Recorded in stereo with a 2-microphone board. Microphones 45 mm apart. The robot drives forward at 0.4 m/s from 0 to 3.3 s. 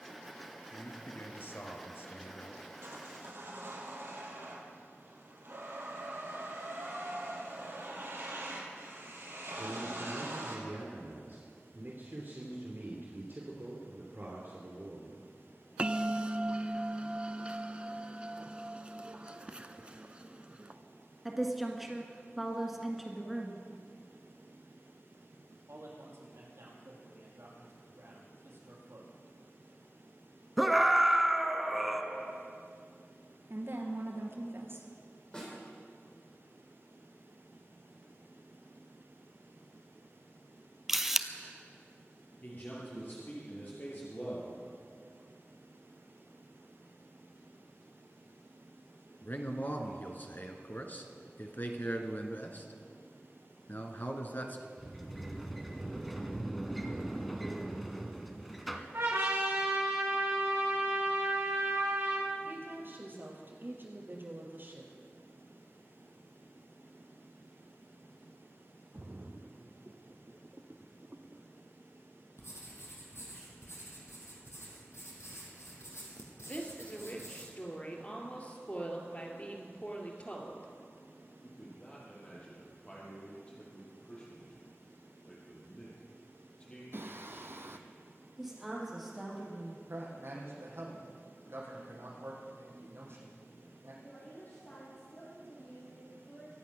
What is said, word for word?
Please begin to sob and stand up. Mixture seems to me to be typical of the products of the world. At this juncture, Baldos entered the room. All at once we bent down quickly and dropped into the ground, fist for foot. And then one of them confessed. He jumped to his feet and his face glowed. Bring them on, he'll say, of course, if they care to invest. Now, how does that start? He attached himself to each individual of the ship. This is a rich story, almost spoiled by being poorly told. You could not imagine a pioneering technical personage that could live, change. His answer startled me. Grant managed to help. The governor could not work with the notion.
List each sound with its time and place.
0.7 s a man speaking: 50° left (ahead or behind), 1.9 m; by 2.6 s 55° left (ahead or behind), 1.8 m
2.8 s sawing: 65° right (ahead or behind), 3 m; by 10.6 s 60° right (ahead or behind), 3 m
9.6 s a man speaking: 50° right (ahead or behind), 3 m
15.8 s a bell: 25° right (ahead or behind), 0.6 m
21.2 s a woman speaking: 5° right (ahead or behind), 1.7 m
25.7 s a man speaking: 70° right (ahead or behind), 5 m
30.6 s a scream: centre (ahead or behind), 1.1 m
33.5 s a woman speaking: 65° right (ahead or behind), 2 m
35.3 s a snare drum: 20° left (ahead or behind), 6.5 m
40.9 s a camera shutter: 5° right (ahead or behind), 0.7 m
42.4 s a man speaking: 40° left (ahead or behind), 3.5 m
49.2 s a man speaking: 45° left (ahead or behind), 1.6 m
54.8 s a sliding door: centre (ahead or behind), 1.2 m
58.9 s a trumpet: 65° right (ahead or behind), 5 m
62.5 s a woman speaking: 50° right (ahead or behind), 3.5 m
68.9 s a splash: 40° right (ahead or behind), 0.6 m
72.4 s writing: 75° left (ahead or behind), 3 m
76.5 s a woman speaking: 30° left (ahead or behind), 2.5 m
81.4 s a man speaking: 25° left (ahead or behind), 4 m
86.9 s singing: 60° right (ahead or behind), 1.0 m
88.4 s a woman speaking: 5° right (ahead or behind), 5 m
89.9 s a man speaking: 60° right (ahead or behind), 4.5 m
94.0 s a woman speaking: 50° left (ahead or behind), 5.5 m